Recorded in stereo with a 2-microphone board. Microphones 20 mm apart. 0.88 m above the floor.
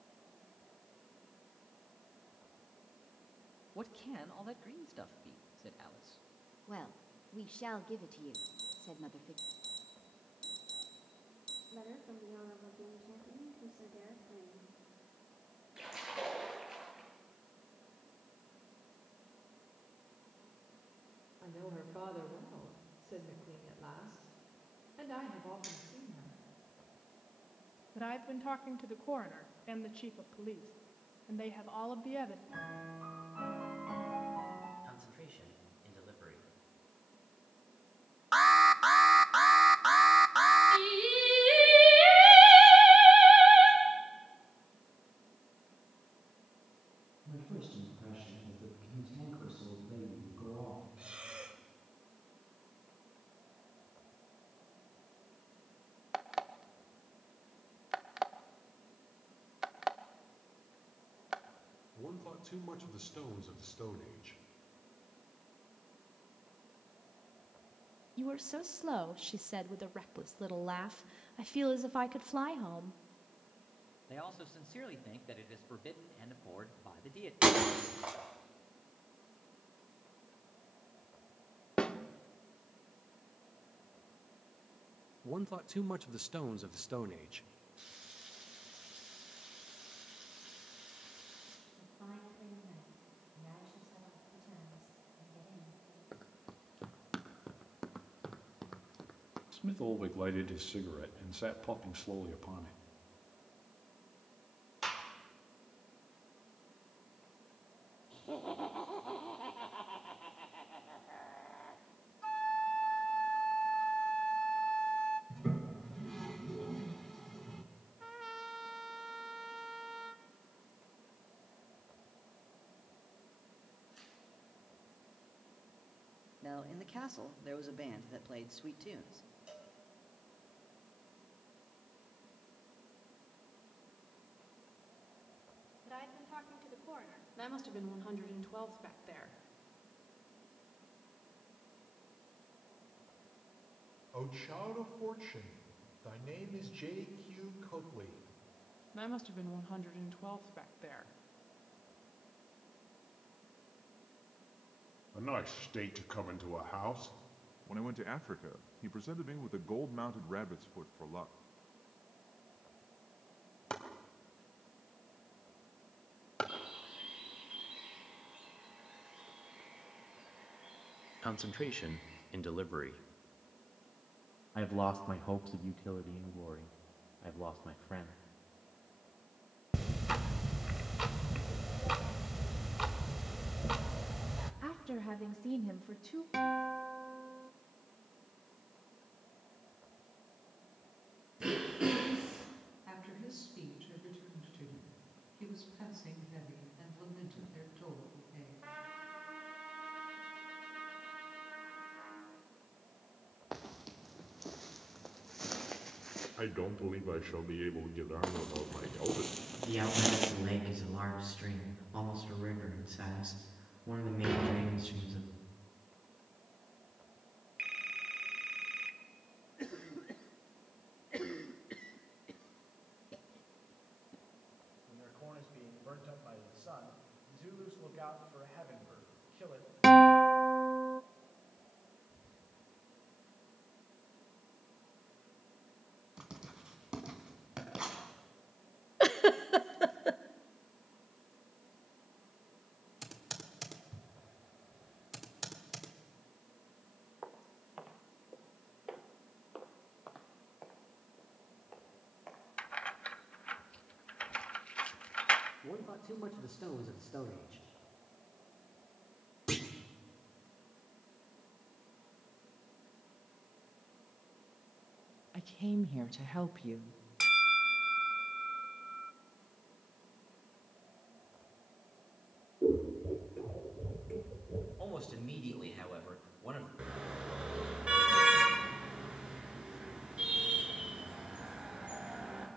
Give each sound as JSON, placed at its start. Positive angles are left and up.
{"t": 3.8, "sound": "a man speaking", "side_deg": 10, "distance_m": 1.5}
{"t": 6.7, "sound": "a woman speaking", "side_deg": 65, "distance_m": 1.1}
{"t": 8.3, "sound": "an alarm", "side_deg": 60, "distance_m": 2.0}
{"t": 11.7, "sound": "a woman speaking", "side_deg": -60, "distance_m": 2.5}
{"t": 15.8, "sound": "a splash", "side_deg": -35, "distance_m": 9.5}
{"t": 21.4, "sound": "a woman speaking", "side_deg": -30, "distance_m": 3.0}
{"t": 25.6, "sound": "hammering", "side_deg": -15, "distance_m": 8.0}
{"t": 27.9, "sound": "a woman speaking", "side_deg": 55, "distance_m": 1.5}
{"t": 32.5, "sound": "a piano", "side_deg": -85, "distance_m": 10.0}
{"t": 34.8, "sound": "a man speaking", "side_deg": -85, "distance_m": 5.0}
{"t": 38.3, "sound": "an alarm", "side_deg": -20, "distance_m": 1.0}
{"t": 40.7, "sound": "singing", "side_deg": -60, "distance_m": 6.0}
{"t": 47.2, "sound": "a woman speaking", "side_deg": -60, "distance_m": 9.5}
{"t": 51.0, "sound": "breathing", "side_deg": -75, "distance_m": 2.0}
{"t": 56.1, "sound": "an alarm clock", "side_deg": -30, "distance_m": 0.8}
{"t": 62.0, "sound": "a man speaking", "side_deg": 20, "distance_m": 3.5}
{"t": 68.2, "sound": "a woman speaking", "side_deg": -45, "distance_m": 1.0}
{"t": 74.1, "sound": "a man speaking", "side_deg": 65, "distance_m": 1.6}
{"t": 77.4, "sound": "breaking glass", "side_deg": -70, "distance_m": 4.0}
{"t": 81.8, "sound": "a snare drum", "side_deg": 55, "distance_m": 1.1}
{"t": 85.2, "sound": "a man speaking", "side_deg": -35, "distance_m": 0.7}
{"t": 87.8, "sound": "frying", "side_deg": -80, "distance_m": 10.0}
{"t": 91.7, "sound": "a woman speaking", "side_deg": -30, "distance_m": 5.0}
{"t": 96.1, "sound": "running footsteps", "side_deg": 20, "distance_m": 1.2}
{"t": 99.5, "sound": "a man speaking", "side_deg": -40, "distance_m": 1.9}
{"t": 104.8, "sound": "a gunshot", "side_deg": -5, "distance_m": 3.5}
{"t": 108.1, "sound": "laughter", "side_deg": 40, "distance_m": 1.8}
{"t": 112.2, "sound": "a flute", "side_deg": 65, "distance_m": 1.3}
{"t": 115.3, "sound": "a toilet flushing", "side_deg": 20, "distance_m": 2.0}
{"t": 118.0, "sound": "a trumpet", "side_deg": -10, "distance_m": 1.1}
{"t": 123.9, "sound": "tearing paper", "side_deg": -5, "distance_m": 7.5}
{"t": 126.4, "sound": "a man speaking", "side_deg": -25, "distance_m": 1.4}
{"t": 129.5, "sound": "a cowbell", "side_deg": -50, "distance_m": 3.5}
{"t": 135.8, "sound": "a woman speaking", "side_deg": -20, "distance_m": 3.0}
{"t": 137.4, "sound": "a woman speaking", "side_deg": 30, "distance_m": 2.5}
{"t": 144.1, "sound": "a man speaking", "side_deg": -35, "distance_m": 3.5}
{"t": 148.9, "sound": "a woman speaking", "side_deg": 55, "distance_m": 1.4}
{"t": 155.1, "sound": "a man speaking", "side_deg": 35, "distance_m": 1.8}
{"t": 157.7, "sound": "a man speaking", "side_deg": 5, "distance_m": 0.6}
{"t": 163.7, "sound": "chopping", "side_deg": 40, "distance_m": 3.0}
{"t": 166.5, "sound": "a bird", "side_deg": -65, "distance_m": 4.5}
{"t": 171.2, "sound": "a man speaking", "side_deg": 50, "distance_m": 0.9}
{"t": 174.6, "sound": "a man speaking", "side_deg": 65, "distance_m": 1.2}
{"t": 179.7, "sound": "ticking", "side_deg": -15, "distance_m": 1.2}
{"t": 184.6, "sound": "a woman speaking", "side_deg": 10, "distance_m": 1.4}
{"t": 186.3, "sound": "a guitar", "side_deg": -15, "distance_m": 0.6}
{"t": 191.4, "sound": "throat clearing", "side_deg": -45, "distance_m": 5.5}
{"t": 192.9, "sound": "a woman speaking", "side_deg": -40, "distance_m": 9.0}
{"t": 198.6, "sound": "a trumpet", "side_deg": -80, "distance_m": 4.5}
{"t": 203.5, "sound": "footsteps", "side_deg": -10, "distance_m": 2.0}
{"t": 206.4, "sound": "a man speaking", "side_deg": -45, "distance_m": 2.5}
{"t": 208.2, "sound": "footsteps", "side_deg": 40, "distance_m": 2.0}
{"t": 209.6, "sound": "a man speaking", "side_deg": -80, "distance_m": 9.5}
{"t": 214.2, "sound": "dishes clattering", "side_deg": -45, "distance_m": 8.0}
{"t": 217.6, "sound": "a phone ringing", "side_deg": -25, "distance_m": 1.3}
{"t": 219.6, "sound": "a cough", "side_deg": 65, "distance_m": 1.2}
{"t": 224.9, "sound": "a man speaking", "side_deg": -75, "distance_m": 4.5}
{"t": 229.8, "sound": "a guitar", "side_deg": 5, "distance_m": 0.5}
{"t": 232.1, "sound": "whispering", "side_deg": -70, "distance_m": 8.0}
{"t": 236.2, "sound": "writing", "side_deg": -45, "distance_m": 4.0}
{"t": 239.0, "sound": "a giggle", "side_deg": 20, "distance_m": 0.7}
{"t": 243.0, "sound": "typing on a keyboard", "side_deg": 0, "distance_m": 2.0}
{"t": 247.2, "sound": "footsteps", "side_deg": -15, "distance_m": 1.5}
{"t": 252.6, "sound": "keys jangling", "side_deg": 80, "distance_m": 0.6}
{"t": 255.6, "sound": "a man speaking", "side_deg": 20, "distance_m": 2.5}
{"t": 259.5, "sound": "a clunk", "side_deg": 15, "distance_m": 3.0}
{"t": 265.3, "sound": "a woman speaking", "side_deg": 5, "distance_m": 1.0}
{"t": 267.2, "sound": "a bell", "side_deg": -10, "distance_m": 0.6}
{"t": 272.6, "sound": "scissors", "side_deg": 5, "distance_m": 4.0}
{"t": 274.8, "sound": "a man speaking", "side_deg": 20, "distance_m": 5.0}
{"t": 276.8, "sound": "a car horn", "side_deg": -70, "distance_m": 4.5}